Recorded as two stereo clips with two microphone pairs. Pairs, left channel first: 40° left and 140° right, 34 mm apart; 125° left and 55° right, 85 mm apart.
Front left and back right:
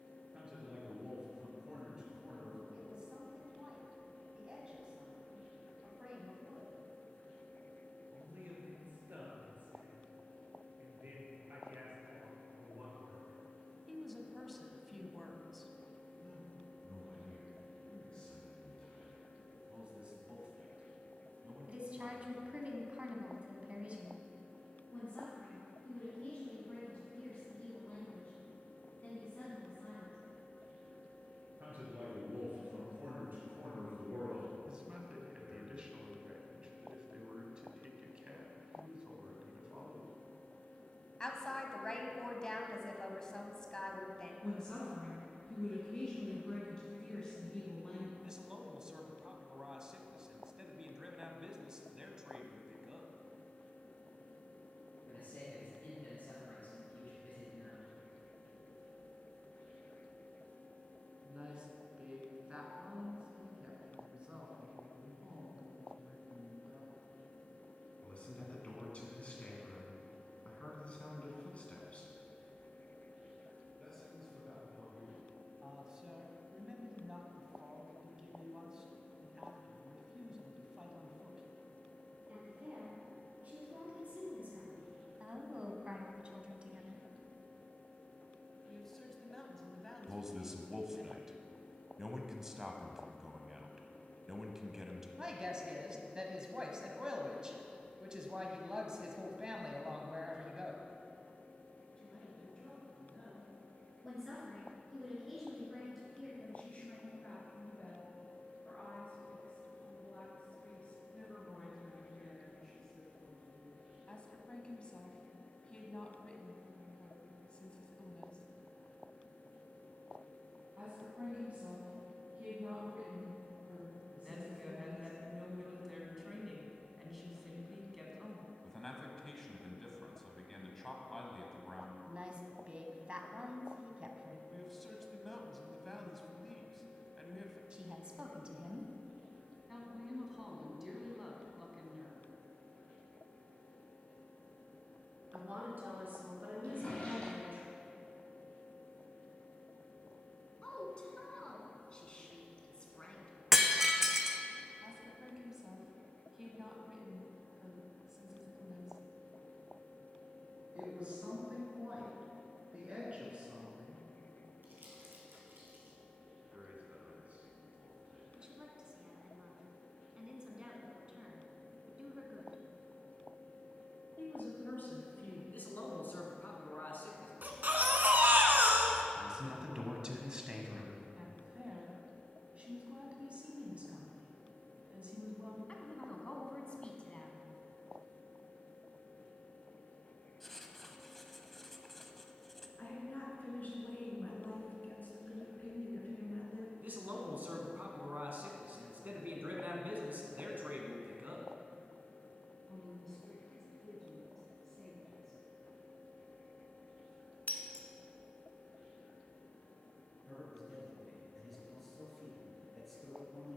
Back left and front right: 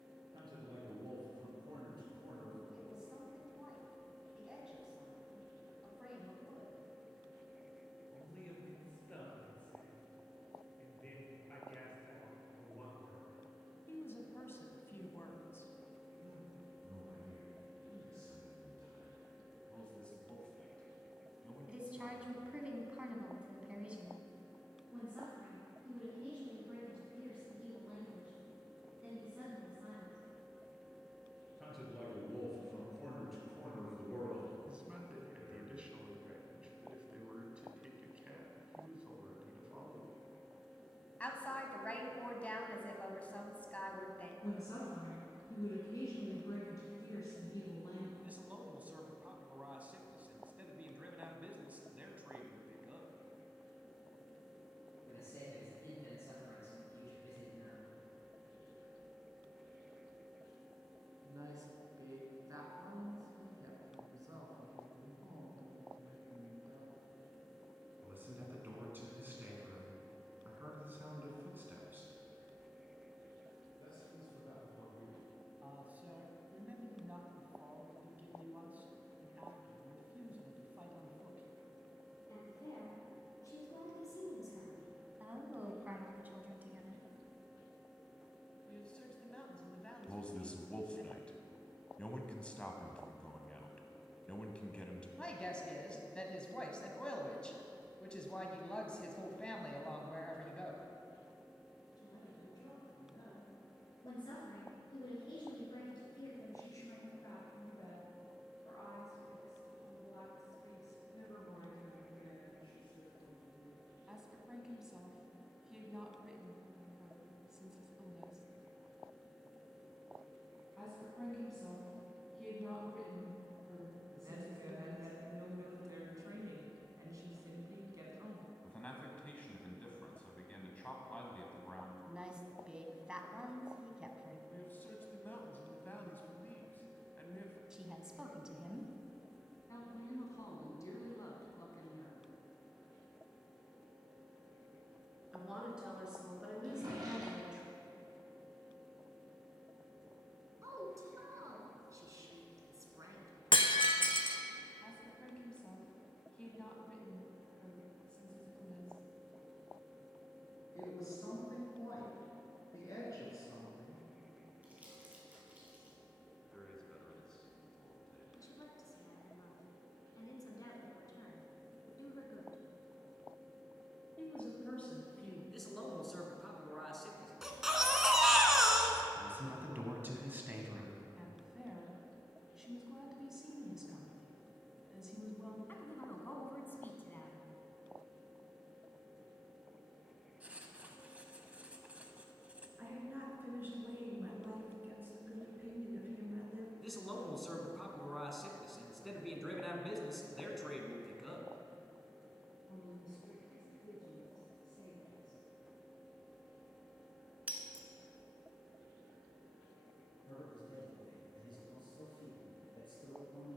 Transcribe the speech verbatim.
Hunted like a wolf from corner to corner. It was something white, the edge of something, a frame of wood. Only a bit stuff, and then I guessed a wonder. He was a person of few words. No, no idea. What's this bullshit? It is charged with proving carnival to the Parisian. When suffering, he would occasionally break into fierce and evil language. Then he suddenly silent. Hunted like a wolf from corner to corner of the world. His method had the additional advantage that if they were to take a cab, he was already to follow. Outside, the rain poured down as if over some skyward bank. When suffering, he would occasionally break into fierce and evil language. This alone will serve to popularize sickness, and instead of being driven out of business, their trade would pick up. For the sake of his infinite sufferings, you should visit Europe. Nice big fat ones? Yeah, yourself. I listened at the door to his stateroom. I heard the sound of footsteps. That seems without one. Ah, sir, remember the knock before you gave me once? An actor refusing to fight on foot. And fair, she was glad to see this happening. Oh, crying with the children together. We have searched the mountains and the valleys. Calls this wolf night. No one can stop him from going out. No one can get him to... My guess is that his wife's an oil witch, which is why he lugs his whole family along wherever you go. When suffering, he would occasionally break into fear when she shrank back from the bed, her eyes fixed on the black space. Never mind her hair, she said. As for Frank himself, he had not written since his illness. As for Frank himself, he had not written her since his illness. Had had no military training, and she simply kept on. With an affectation of indifference, I began to chop lightly at the ground. Nice big fat ones, he kept her. We have searched the mountains and the valleys for leaves, and we have... She had spoken to him. Count William of Holland dearly loved Gluck and Europe. I want to tell her so, but I miss her. Oh, Tom! She shrieked and sprang. As for Frank himself, he had not written her since his illness. It was something white, the edge of something. There is evidence. I should like to see that in London, and in some doubt he'll return. Would do her good. He was a person few. This alone will serve to popularize sickness. I listened at the door to his stateroom. At the fair, she was glad to be seen in his company, as he was well. I believe I will go over and speak to them. I have not finished weighing my life against a good opinion of him I live. This alone will serve to popularize sickness, and instead of being driven out of business, their trade will pick up. Herbert was dead, and his pulse still feeling that still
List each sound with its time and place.
0.3 s a man speaking: 80° right, 3.5 m
2.7 s a woman speaking: 130° right, 1.7 m
8.1 s a man speaking: 165° right, 3.5 m
13.9 s a woman speaking: 120° left, 1.1 m
16.2 s a man speaking: 20° right, 2 m
19.7 s a man speaking: 170° right, 1.5 m
21.7 s a woman speaking: 125° right, 1.5 m
24.9 s a woman speaking: 15° left, 2 m
31.6 s a man speaking: 145° right, 4 m
34.7 s a man speaking: 120° right, 1.4 m
41.2 s a woman speaking: 75° left, 1.1 m
44.4 s a woman speaking: 95° left, 1.8 m
48.2 s a man speaking: 100° right, 1.1 m
55.1 s a man speaking: 65° left, 4 m
61.2 s a woman speaking: 90° right, 2 m
68.0 s a man speaking: 5° left, 2.5 m
73.8 s a man speaking: 110° left, 4 m
75.6 s a man speaking: 105° right, 1.4 m
82.3 s a woman speaking: 170° left, 4 m
85.2 s a woman speaking: 115° right, 1.2 m
88.7 s a man speaking: 80° left, 1.0 m
90.1 s a man speaking: 160° left, 1.0 m
95.2 s a woman speaking: straight behind, 1.2 m
102.0 s a woman speaking: 95° left, 3.5 m
104.0 s a woman speaking: 125° left, 2.5 m
106.4 s a woman speaking: 80° left, 3 m
111.1 s a woman speaking: 110° left, 3.5 m
114.1 s a woman speaking: 25° left, 1.3 m
120.8 s a woman speaking: 155° right, 1.8 m
124.1 s a woman speaking: 55° right, 2 m
128.6 s a man speaking: 90° left, 1.3 m
132.1 s a woman speaking: 125° right, 1.1 m
134.5 s a man speaking: 110° left, 1.1 m
137.7 s a woman speaking: 130° right, 1.1 m
139.7 s a woman speaking: 135° left, 1.8 m
145.3 s a woman speaking: 135° right, 3 m
146.6 s a drawer: 15° right, 3 m
150.6 s a woman speaking: 15° right, 1.7 m
153.5 s breaking glass: 130° left, 0.9 m
154.8 s a woman speaking: 165° left, 1.5 m
160.7 s a woman speaking: 165° left, 3 m
164.6 s crumpling: 130° right, 2.5 m
166.5 s a man speaking: 155° right, 1.9 m
168.3 s a woman speaking: 155° left, 1.7 m
174.2 s a woman speaking: 50° left, 2.5 m
175.5 s a man speaking: 40° left, 1.9 m
177.4 s a baby crying: 140° right, 1.1 m
179.2 s a man speaking: 100° right, 1.3 m
181.2 s a woman speaking: 140° right, 1.8 m
185.7 s a woman speaking: 70° left, 1.4 m
190.4 s writing: 25° right, 0.8 m
192.8 s a woman speaking: 10° left, 2 m
196.8 s a man speaking: 150° right, 1.6 m
202.7 s a woman speaking: 115° left, 2.5 m
207.5 s breaking glass: 15° left, 1.0 m
210.3 s a man speaking: 120° left, 4 m